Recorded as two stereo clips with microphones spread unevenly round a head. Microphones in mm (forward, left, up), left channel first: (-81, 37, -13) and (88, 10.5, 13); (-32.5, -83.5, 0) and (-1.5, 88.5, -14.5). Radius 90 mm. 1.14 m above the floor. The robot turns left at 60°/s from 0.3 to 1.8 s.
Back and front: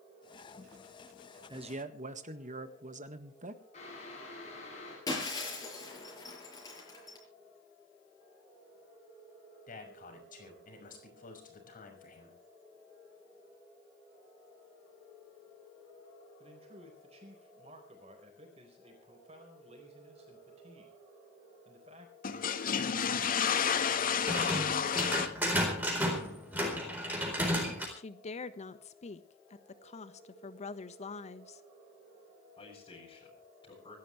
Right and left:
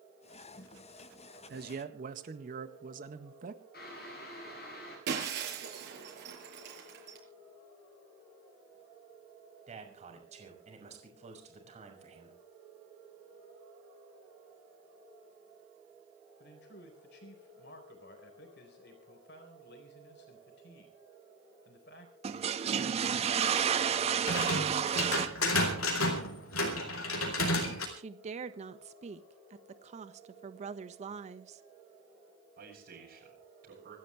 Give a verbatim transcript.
As yet, Western Europe was uninfected. Dad caught it too, and it must be close to the time for him. But in truth, the chief mark of our epoch is a profound laziness and fatigue. And the fact... She dared not speak at the cost of her brothers' lives. Ice Station to Earth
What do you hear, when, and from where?
1.5 s a man speaking: 55° left, 1.7 m; by 3.6 s 40° left, 1.7 m
3.7 s boiling: 135° right, 9 m
5.1 s breaking glass: 100° left, 6.5 m
9.7 s a man speaking: 130° left, 6 m
16.4 s a man speaking: 65° right, 4.5 m
22.2 s a toilet flushing: 135° left, 1.4 m
24.3 s a rattle: 90° right, 4 m
28.0 s a woman speaking: 125° left, 1.3 m
32.6 s a man speaking: 110° left, 6.5 m